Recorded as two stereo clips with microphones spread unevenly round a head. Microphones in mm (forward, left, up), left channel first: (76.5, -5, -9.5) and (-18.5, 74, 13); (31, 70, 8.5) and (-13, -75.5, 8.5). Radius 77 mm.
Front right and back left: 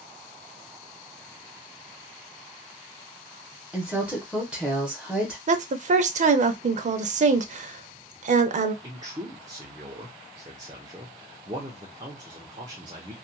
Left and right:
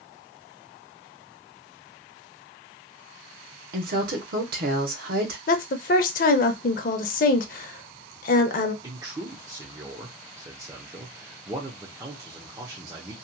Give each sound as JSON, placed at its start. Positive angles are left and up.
{"t": 3.7, "sound": "a woman speaking", "azimuth_deg": -140, "distance_m": 0.9}
{"t": 5.5, "sound": "a woman speaking", "azimuth_deg": 110, "distance_m": 0.5}
{"t": 8.8, "sound": "a man speaking", "azimuth_deg": -170, "distance_m": 0.7}